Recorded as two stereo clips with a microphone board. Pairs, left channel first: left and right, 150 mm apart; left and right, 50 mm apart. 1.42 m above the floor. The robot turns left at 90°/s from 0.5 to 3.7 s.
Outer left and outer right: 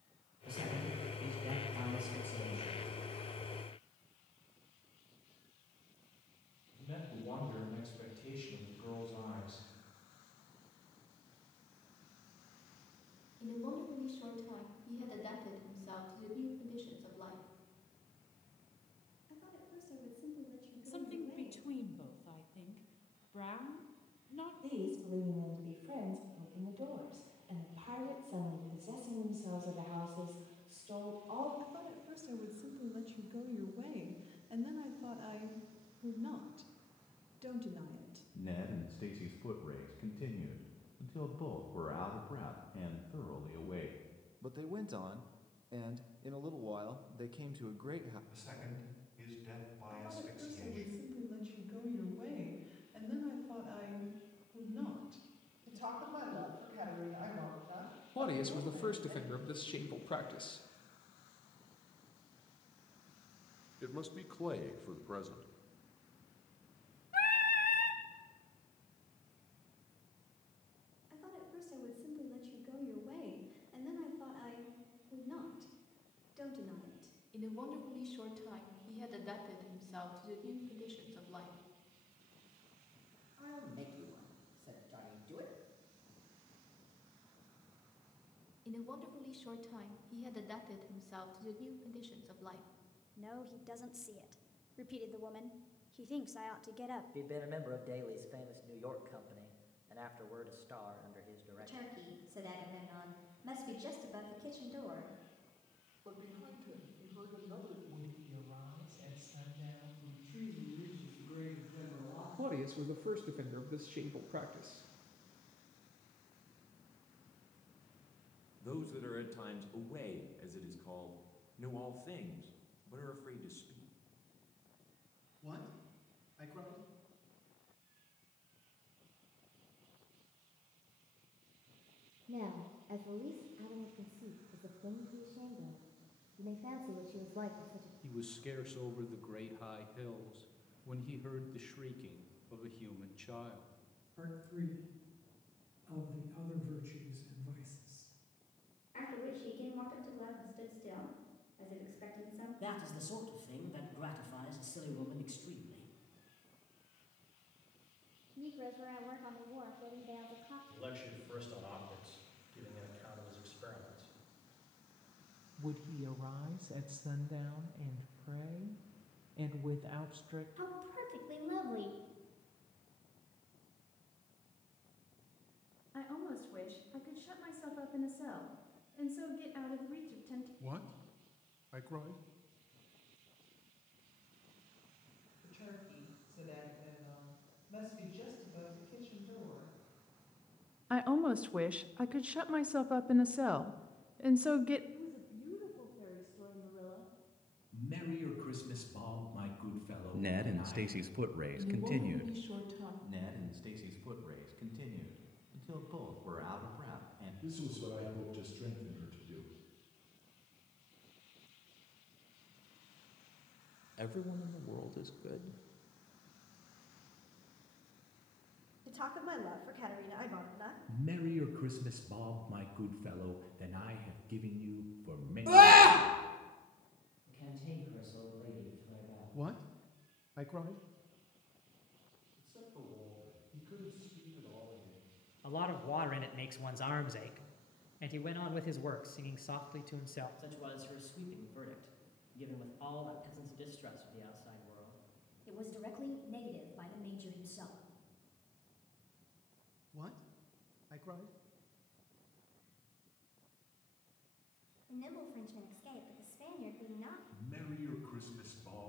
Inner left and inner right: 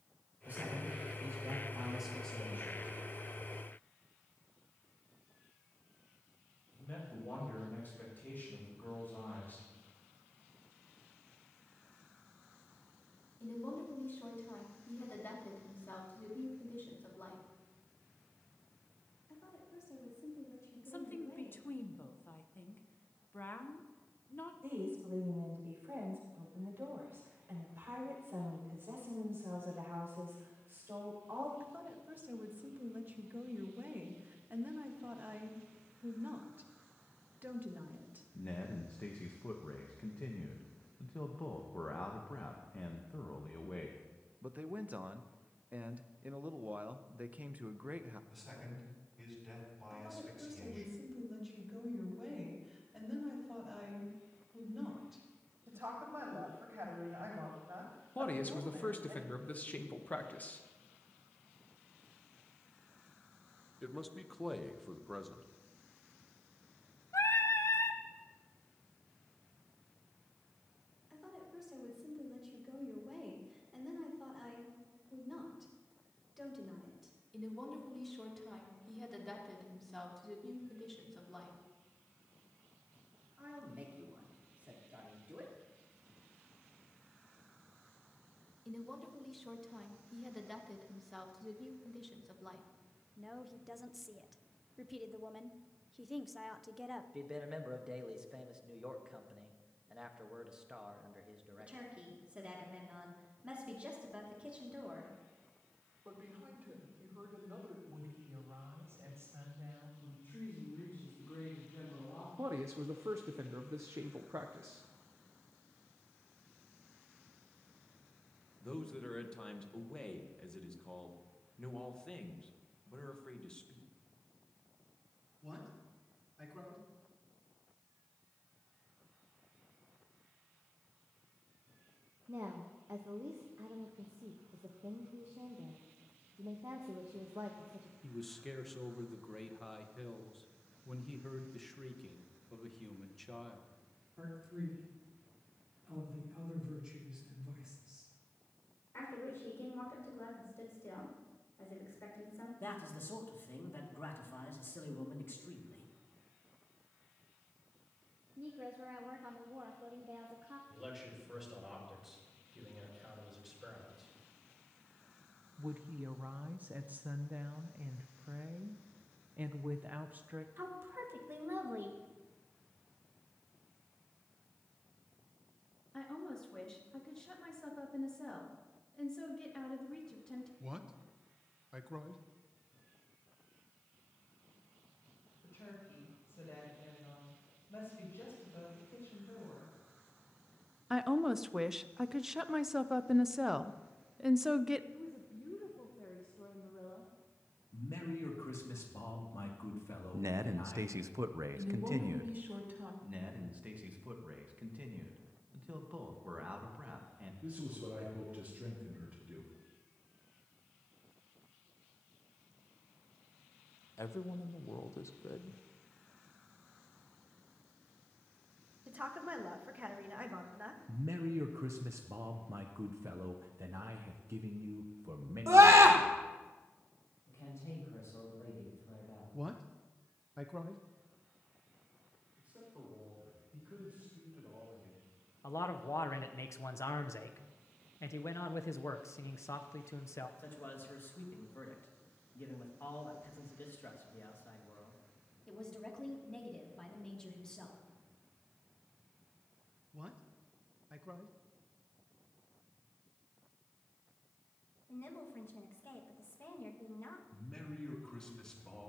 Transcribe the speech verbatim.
He met the wonder and expectation of the girl's eyes. In a momentarily short time, he had adapted himself to the new conditions of life. I thought at first I would simply let you go. Something between both, I think. Brown, not these believing them to be friends, opened the doors, and the pirates, suddenly possessing themselves of the houses, stole all. I thought at first I would simply let you go your way, and then I thought I would not. Don't deny it. Ned and Stacy's foot race continued until both were out of breath and thoroughly awake. But they went on, and in a little while they came to a great house. The second is death by asphyxiation. I would simply let you go your way, and then I thought I would not. To talk of my love for Katerina Ivanovna. Claudius was the first defender of this shameful practice. It must be clay for the present. I thought at first I would simply let you go your way, and then I thought I would not. Don't deny it. In a wonderfully short time, he had adapted himself to the new conditions of life. I'll make you one, said Johnny. Do it. In a wonderfully short time, he had adapted himself to the new conditions of life. No, he doesn't see it, repeated the woman. He thinks I ought to get up. He'd been a member of Daly's famous New York company, and afterward a star under his direction. Turkey, said Agamemnon, must be just above the kitchen door. But behind him, he heard another wimpy arise and stand down from the tree and reach as great as General. Claudius was the first defender of this shameful practice. Those that are at times away, as it is called, know all things, but are afraid to speak. What? I grumbled. Now, as the least atom of conceit is a thing to be ashamed of, you may fancy what she was like with such a... He was scarce over the great high hills when he heard the shrieking of a human child. Part three of the other virtues and vices. After which he came up into love and stood still, as if expecting something. That is the sort of thing that gratifies a silly woman extremely. Negroes were at work on the wharf loading bales of cotton. He lectured first on optics, giving an account of his experiments. Would he arise at sundown and pray, and with outstretched... How perfectly lovely! I almost wish I could shut myself up in a cell, and so get out of reach of temptation. What? I cried. The turkey, said Agamemnon, must be just above the kitchen door. I almost wish I could shut myself up in a cell, and so get... It was a beautiful fairy story, Marilla. Merry your Christmas, Bob, my good fellow. Ned and Stacy's foot race continued. Ned and Stacy's foot race continued until both were out of breath, and this was what I hoped to strengthen her to do. Everyone in the world is good. To talk of my love for Katerina Ivanovna. Merry your Christmas, Bob, my good fellow, than I have given you for many years. Cantankerous old lady fled out. What? I cried. Except the wall, he couldn't see it all in it. A lot of water in it makes one's arms ache. And he went on with his work, singing softly to himself. Such was her sweeping verdict, given with all that presence of distrust of the outside world. It was directly negative by the Major himself. What? I cried. A nimble Frenchman escaped, but the Spaniard being not. Merry your Christmas, Bob.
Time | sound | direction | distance
0.4 | a man speaking | 35° right | 6.5 m
6.7 | a man speaking | 40° left (ahead or behind) | 7.5 m
13.4 | a woman speaking | 45° left (ahead or behind) | 3.5 m
19.3 | a woman speaking | 80° left | 3.5 m
20.9 | a woman speaking | 45° left (ahead or behind) | 1.0 m
24.6 | a woman speaking | 50° right (ahead or behind) | 6.5 m
31.6 | a woman speaking | 40° right (ahead or behind) | 1.7 m
38.3 | a man speaking | 40° left (ahead or behind) | 1.1 m
44.4 | a man speaking | 30° right (ahead or behind) | 0.7 m
48.3 | a man speaking | centre (ahead or behind) | 7 m
49.9 | a woman speaking | 5° right (ahead or behind) | 6.5 m
55.7 | a woman speaking | 55° right (ahead or behind) | 8 m
58.1 | a man speaking | 35° left (ahead or behind) | 1.1 m
63.8 | a man speaking | centre (ahead or behind) | 1.0 m
67.1 | singing | 85° left | 0.8 m
71.1 | a woman speaking | centre (ahead or behind) | 5.5 m
77.3 | a woman speaking | 5° left (ahead or behind) | 3 m
83.4 | a man speaking | 35° right (ahead or behind) | 4 m
88.7 | a woman speaking | centre (ahead or behind) | 1.8 m
93.2 | a woman speaking | 5° right (ahead or behind) | 0.7 m
97.1 | a man speaking | 15° right (ahead or behind) | 1.4 m
101.6 | a woman speaking | 25° right (ahead or behind) | 2.5 m
106.0 | a woman speaking | 35° right (ahead or behind) | 3.5 m
107.9 | a woman speaking | 60° right (ahead or behind) | 8 m
110.0 | a woman speaking | 50° left (ahead or behind) | 4.5 m
112.4 | a man speaking | 70° right (ahead or behind) | 0.7 m
118.6 | a man speaking | 20° left (ahead or behind) | 1.4 m
125.4 | a man speaking | 5° right (ahead or behind) | 4 m
132.3 | a woman speaking | 65° right (ahead or behind) | 1.2 m
138.0 | a man speaking | 5° left (ahead or behind) | 1.4 m
144.2 | a man speaking | 15° right (ahead or behind) | 4 m
148.9 | a woman speaking | 60° left (ahead or behind) | 6 m
152.6 | a man speaking | 50° left (ahead or behind) | 2.5 m
158.4 | a woman speaking | 40° right (ahead or behind) | 1.5 m
160.7 | a man speaking | 5° right (ahead or behind) | 6.5 m
165.6 | a woman speaking | 35° right (ahead or behind) | 0.6 m
170.6 | a woman speaking | 55° right (ahead or behind) | 1.9 m
175.9 | a woman speaking | 15° left (ahead or behind) | 3 m
180.6 | a man speaking | 15° right (ahead or behind) | 1.0 m
185.4 | a woman speaking | 55° left (ahead or behind) | 7.5 m
190.9 | a woman speaking | 10° right (ahead or behind) | 0.5 m
194.9 | a woman speaking | 40° left (ahead or behind) | 1.4 m
197.7 | a man speaking | 80° left | 2.5 m
200.1 | a man speaking | 85° right | 0.6 m
201.6 | a woman speaking | 40° right (ahead or behind) | 2.5 m
203.0 | a man speaking | 30° right (ahead or behind) | 1.5 m
207.4 | a man speaking | 30° right (ahead or behind) | 3 m
214.0 | a woman speaking | 75° left (ahead or behind) | 0.7 m
218.9 | a woman speaking | 35° right (ahead or behind) | 1.5 m
220.9 | a man speaking | 70° right (ahead or behind) | 0.8 m
225.5 | a scream | 75° right (ahead or behind) | 1.7 m
227.3 | a woman speaking | 85° left | 8 m
229.3 | a man speaking | 5° right (ahead or behind) | 0.6 m
232.4 | a man speaking | 30° right (ahead or behind) | 6 m
235.4 | a man speaking | 75° left (ahead or behind) | 0.9 m
240.4 | a man speaking | 50° left (ahead or behind) | 2 m
245.5 | a woman speaking | 15° left (ahead or behind) | 3 m
249.9 | a man speaking | 20° right (ahead or behind) | 0.9 m
254.9 | a woman speaking | 55° left (ahead or behind) | 1.9 m
257.3 | a man speaking | 15° left (ahead or behind) | 3 m